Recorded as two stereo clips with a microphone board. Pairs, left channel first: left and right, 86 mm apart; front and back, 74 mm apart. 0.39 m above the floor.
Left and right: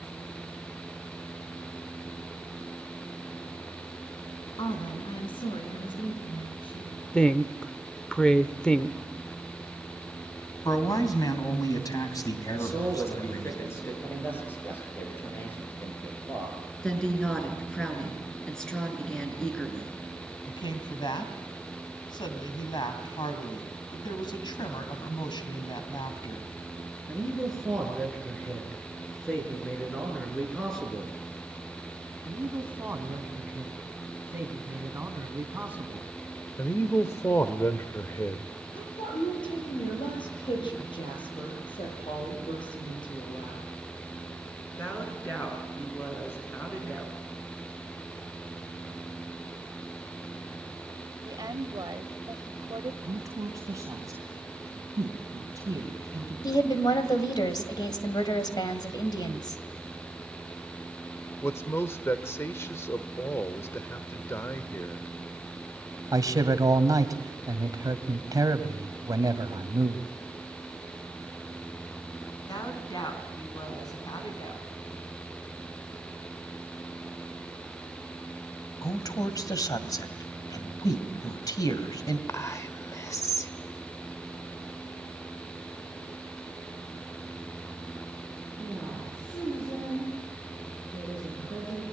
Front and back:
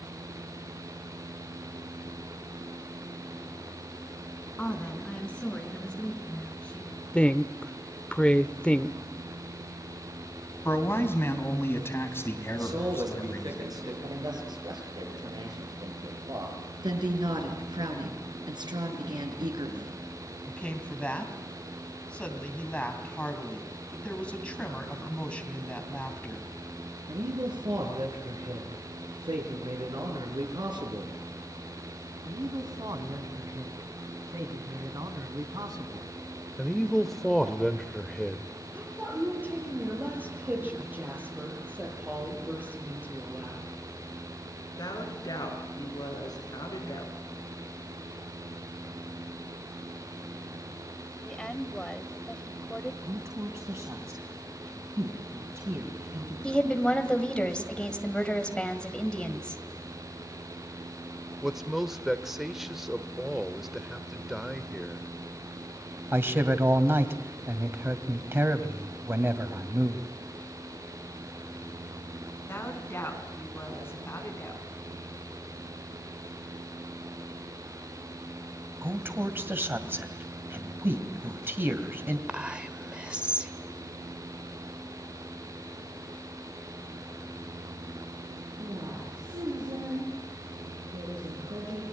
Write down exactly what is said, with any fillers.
Adam, I am sorry I was late for much. Think, pray, think. For a wise man only attacks the errors that reason. Then he nodded, frowning, and Strahd began eagerly. You came for that? Suddenly he laughed heartily. There was a tremor of emotion in that laughter. An evil thought entered her head. Fate had made it honorably possible. An evil thought entered her head. Fate had made it honorably possible. An evil thought had entered her head. I thought you were taking your last picture, Jasper, said Polly, bursting into a laugh. Without doubt he was, without a doubt. The end was that he courted towards the sunset. He had been one of the leaders against the murderous bands of Indians. What's most vexatious of all is to have to die here. I shivered all night, and it hurt me terribly whenever I moved. Without a doubt he was, without a doubt. Go towards the sunset and weep your tears, and I miss you. Now, Susan, it is a pretty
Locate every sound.
4.6 s a woman speaking: 75° left, 3.5 m
7.1 s a woman speaking: 35° left, 0.8 m
10.7 s a man speaking: 55° left, 3 m
12.6 s a man speaking: 150° left, 6.5 m
14.0 s a man speaking: 155° left, 7.5 m
16.8 s a woman speaking: 175° left, 5 m
20.5 s a man speaking: 75° left, 3 m
27.1 s a man speaking: 175° left, 5.5 m
32.2 s a man speaking: 155° right, 3.5 m
36.6 s a man speaking: 85° left, 1.1 m
38.7 s a woman speaking: 115° left, 8 m
44.8 s a woman speaking: 25° left, 6 m
51.2 s a woman speaking: 75° right, 1.5 m
53.0 s a woman speaking: 135° right, 3 m
56.4 s a woman speaking: 75° left, 2 m
61.4 s a man speaking: 95° left, 1.0 m
66.1 s a man speaking: 125° right, 1.8 m
72.5 s a woman speaking: 55° left, 4.5 m
78.8 s a woman speaking: 125° left, 2.5 m
82.3 s whispering: 110° left, 1.0 m
88.6 s a woman speaking: 170° left, 7 m